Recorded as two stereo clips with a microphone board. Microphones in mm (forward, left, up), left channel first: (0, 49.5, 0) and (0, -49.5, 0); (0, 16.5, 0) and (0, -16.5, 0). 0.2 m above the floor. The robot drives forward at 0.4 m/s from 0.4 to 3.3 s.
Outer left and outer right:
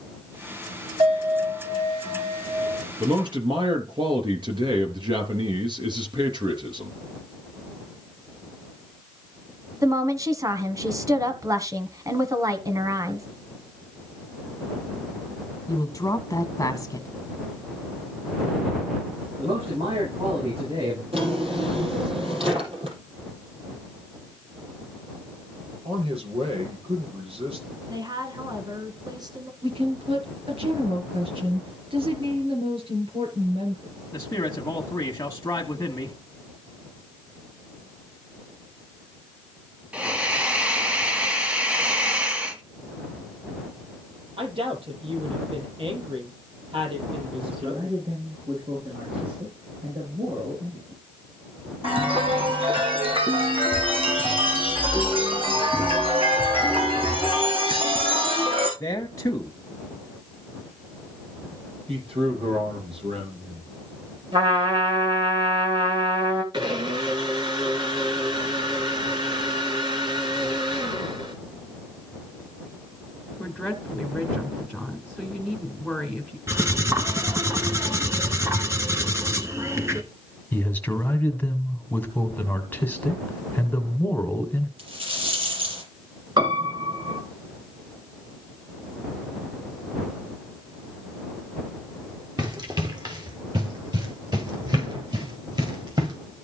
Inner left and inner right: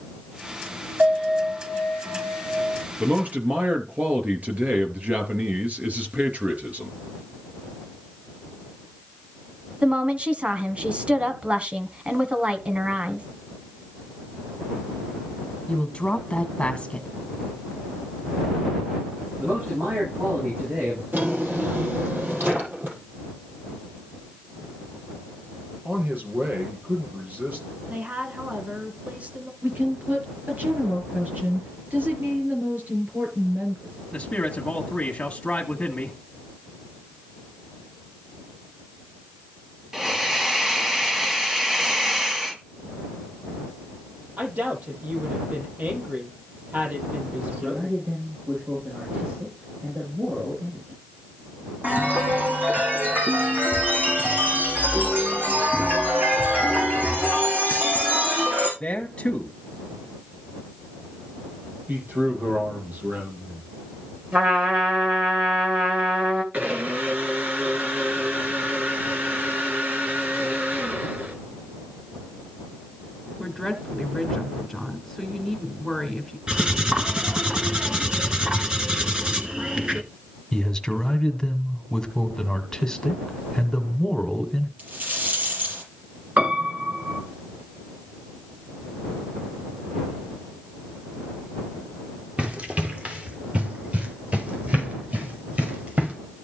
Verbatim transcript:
The most admired quality today of the Japanese is his patriotism. The moment she saw him, she stood up blushing and with a light in her eyes. You will drop that basket. The most admired quality today of... On his way, he couldn't resist it. They had, however, placed in the... We can put a general question, designating the most important members. The spirits of all three shall strive within me. I doubt if you would have been angry had it been his brother. Provided them with both an artistic and a moral entity. There, too. He threw her arms around him. We're dreadfully rich, Uncle John, so you needn't worry if you... He has derided them with both an artistic and a moral in.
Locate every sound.
1.0 s a bell: 80° right, 4.5 m; by 2.9 s 85° right, 4.5 m
3.0 s a man speaking: 50° right (ahead or behind), 3 m
9.8 s a woman speaking: 35° right (ahead or behind), 1.5 m
15.7 s a woman speaking: 35° left (ahead or behind), 1.8 m
19.4 s a man speaking: 70° right (ahead or behind), 9 m
21.1 s a drawer: 70° right (ahead or behind), 4.5 m
25.9 s a man speaking: 70° right (ahead or behind), 5 m
27.9 s a woman speaking: 45° right (ahead or behind), 1.9 m
29.6 s a woman speaking: 65° right (ahead or behind), 4 m
34.1 s a man speaking: 30° left (ahead or behind), 1.6 m
39.9 s a hiss: 15° right (ahead or behind), 1.3 m
44.4 s a woman speaking: 60° right (ahead or behind), 5 m
47.3 s a man speaking: 70° right (ahead or behind), 6 m
51.8 s a chime: 65° right (ahead or behind), 5 m
58.8 s a man speaking: 30° left (ahead or behind), 1.1 m
61.9 s a man speaking: 70° right (ahead or behind), 5.5 m
64.3 s a trumpet: 55° right (ahead or behind), 3 m
66.5 s a blender: 50° right (ahead or behind), 2.5 m
73.4 s a woman speaking: 5° right (ahead or behind), 2 m
76.5 s cutlery clinking: 30° right (ahead or behind), 1.6 m
80.5 s a man speaking: 20° left (ahead or behind), 1.8 m
84.8 s a rattle: 65° right (ahead or behind), 5.5 m
86.4 s a piano: 50° right (ahead or behind), 2.5 m
92.4 s running footsteps: 45° right (ahead or behind), 3.5 m; by 96.1 s 50° right (ahead or behind), 6.5 m